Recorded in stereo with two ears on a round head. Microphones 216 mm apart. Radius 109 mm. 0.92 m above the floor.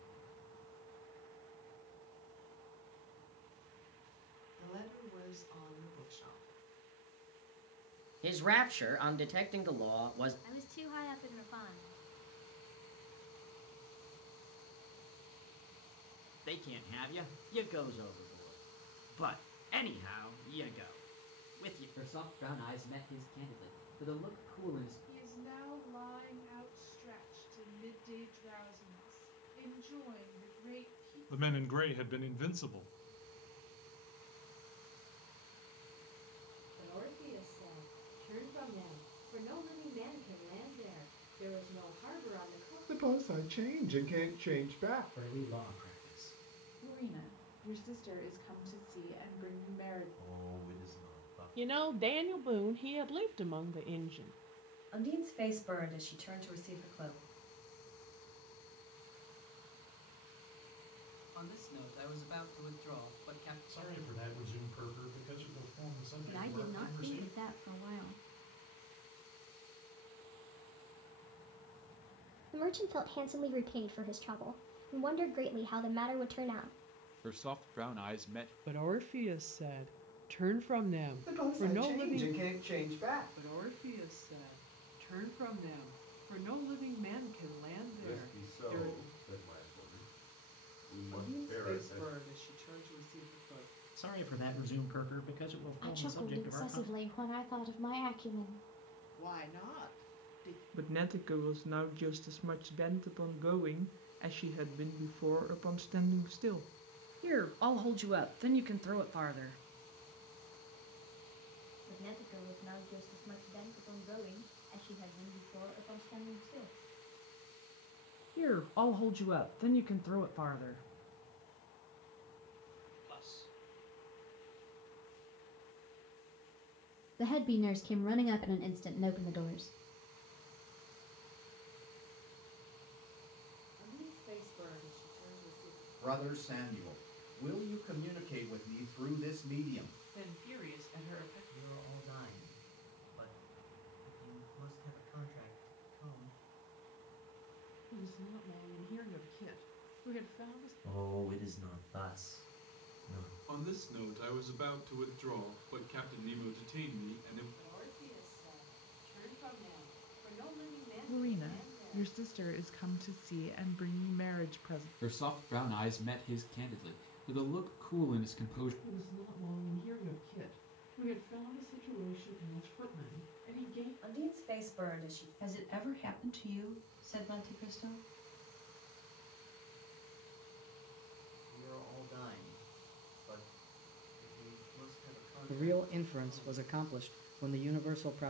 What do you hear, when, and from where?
4.6 s a woman speaking: 45° right (ahead or behind), 3.5 m
8.2 s a man speaking: 55° right (ahead or behind), 1.1 m
10.4 s a woman speaking: 75° left (ahead or behind), 1.3 m
16.5 s a man speaking: 50° left (ahead or behind), 1.1 m
22.0 s a man speaking: 50° left (ahead or behind), 1.7 m
25.1 s a woman speaking: 5° left (ahead or behind), 4.5 m
31.3 s a man speaking: 70° left (ahead or behind), 1.0 m
36.8 s a woman speaking: 35° right (ahead or behind), 3 m
42.9 s a woman speaking: 50° right (ahead or behind), 1.0 m
45.1 s a man speaking: 15° left (ahead or behind), 4.5 m
46.8 s a woman speaking: 15° left (ahead or behind), 2.5 m
50.2 s a man speaking: 10° right (ahead or behind), 5.5 m
51.6 s a woman speaking: 25° right (ahead or behind), 0.6 m
54.9 s a woman speaking: 5° right (ahead or behind), 4 m
61.4 s a man speaking: 75° left (ahead or behind), 2.5 m
63.7 s a man speaking: 20° left (ahead or behind), 6 m
66.3 s a woman speaking: 65° right (ahead or behind), 1.4 m
72.5 s a woman speaking: 20° right (ahead or behind), 0.8 m
77.2 s a man speaking: 5° right (ahead or behind), 0.6 m
78.7 s a woman speaking: 30° right (ahead or behind), 0.6 m
81.3 s a woman speaking: 10° right (ahead or behind), 5 m
83.4 s a woman speaking: 60° right (ahead or behind), 1.7 m
87.9 s a man speaking: 25° left (ahead or behind), 5.5 m
91.1 s a woman speaking: 5° right (ahead or behind), 2.5 m
94.0 s a man speaking: 60° left (ahead or behind), 1.3 m
95.8 s a woman speaking: 15° left (ahead or behind), 1.5 m
99.2 s a woman speaking: 30° left (ahead or behind), 1.6 m
100.7 s a woman speaking: 55° right (ahead or behind), 0.8 m
107.2 s a woman speaking: 45° right (ahead or behind), 0.9 m
111.9 s a woman speaking: 5° left (ahead or behind), 5.5 m
118.4 s a woman speaking: 65° left (ahead or behind), 0.7 m
123.0 s a man speaking: 35° left (ahead or behind), 2.5 m
127.2 s a woman speaking: 15° left (ahead or behind), 0.8 m
133.8 s a woman speaking: 15° right (ahead or behind), 3 m
136.0 s a man speaking: 15° right (ahead or behind), 4.5 m
140.1 s a woman speaking: 30° left (ahead or behind), 4.5 m
141.5 s a man speaking: 80° right, 3 m
147.9 s a woman speaking: 50° left (ahead or behind), 1.4 m
150.8 s a man speaking: centre (ahead or behind), 4 m
153.5 s a man speaking: 70° right (ahead or behind), 2.5 m
157.6 s a woman speaking: centre (ahead or behind), 6 m
161.1 s a woman speaking: 50° left (ahead or behind), 0.7 m
165.0 s a man speaking: 20° left (ahead or behind), 1.6 m
168.8 s a woman speaking: 45° left (ahead or behind), 5.5 m
174.0 s a woman speaking: 10° right (ahead or behind), 5.5 m
175.4 s a woman speaking: 35° left (ahead or behind), 6 m
181.5 s a man speaking: 20° right (ahead or behind), 4 m
185.5 s a man speaking: 30° right (ahead or behind), 0.9 m